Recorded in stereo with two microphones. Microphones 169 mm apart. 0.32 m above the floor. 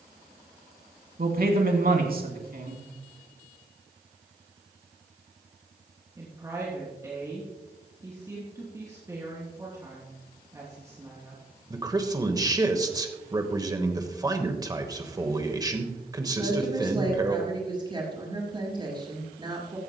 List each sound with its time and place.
1.2 s a man speaking: 60° right (ahead or behind), 2.5 m
6.2 s a woman speaking: 20° right (ahead or behind), 3 m
11.7 s a man speaking: 20° right (ahead or behind), 1.3 m
16.4 s a woman speaking: 25° right (ahead or behind), 4.5 m